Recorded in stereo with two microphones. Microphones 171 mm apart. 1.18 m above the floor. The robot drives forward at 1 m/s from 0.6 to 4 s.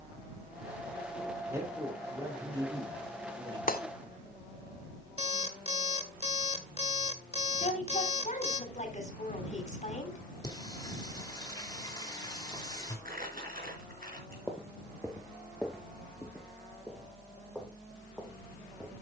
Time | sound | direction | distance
1.4 | a man speaking | 15° right (ahead or behind) | 4.5 m
3.7 | breaking glass | 60° left (ahead or behind) | 1.4 m
5.2 | an alarm clock | 40° right (ahead or behind) | 1.6 m
7.6 | a woman speaking | 45° left (ahead or behind) | 3.5 m
10.4 | singing | 25° left (ahead or behind) | 2.5 m
13.1 | crumpling | 60° right (ahead or behind) | 4.5 m
14.5 | footsteps | centre (ahead or behind) | 1.8 m